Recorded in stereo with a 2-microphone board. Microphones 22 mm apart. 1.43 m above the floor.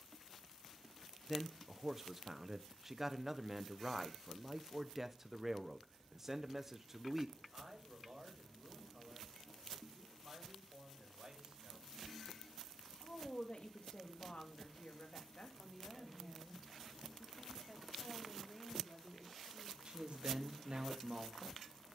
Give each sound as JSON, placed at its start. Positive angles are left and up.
{"t": 1.3, "sound": "a man speaking", "side_deg": -20, "distance_m": 0.8}
{"t": 7.4, "sound": "a man speaking", "side_deg": -30, "distance_m": 7.5}
{"t": 13.0, "sound": "a woman speaking", "side_deg": 65, "distance_m": 2.5}
{"t": 15.6, "sound": "a woman speaking", "side_deg": 25, "distance_m": 3.0}
{"t": 19.9, "sound": "a man speaking", "side_deg": -50, "distance_m": 2.5}